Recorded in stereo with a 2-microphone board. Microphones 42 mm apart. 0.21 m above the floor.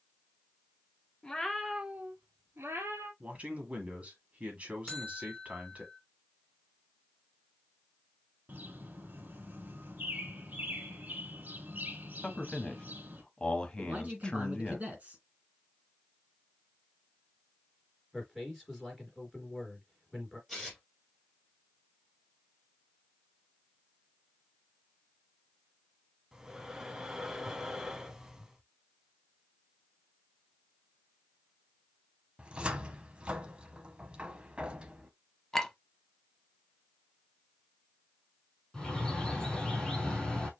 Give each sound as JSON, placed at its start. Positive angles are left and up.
{"t": 1.2, "sound": "a cat meowing", "side_deg": 15, "distance_m": 1.0}
{"t": 3.2, "sound": "a man speaking", "side_deg": -35, "distance_m": 1.7}
{"t": 4.9, "sound": "a buzzer", "side_deg": 10, "distance_m": 2.0}
{"t": 8.5, "sound": "a bird", "side_deg": -50, "distance_m": 1.3}
{"t": 12.2, "sound": "a man speaking", "side_deg": 20, "distance_m": 1.0}
{"t": 13.8, "sound": "a man speaking", "side_deg": -35, "distance_m": 3.0}
{"t": 18.1, "sound": "a man speaking", "side_deg": 0, "distance_m": 3.0}
{"t": 20.5, "sound": "tearing paper", "side_deg": 0, "distance_m": 3.5}
{"t": 26.3, "sound": "breathing", "side_deg": -15, "distance_m": 0.6}
{"t": 32.4, "sound": "a cupboard door", "side_deg": -25, "distance_m": 0.6}
{"t": 35.5, "sound": "a clink", "side_deg": 10, "distance_m": 0.7}
{"t": 38.7, "sound": "a bird", "side_deg": 15, "distance_m": 3.0}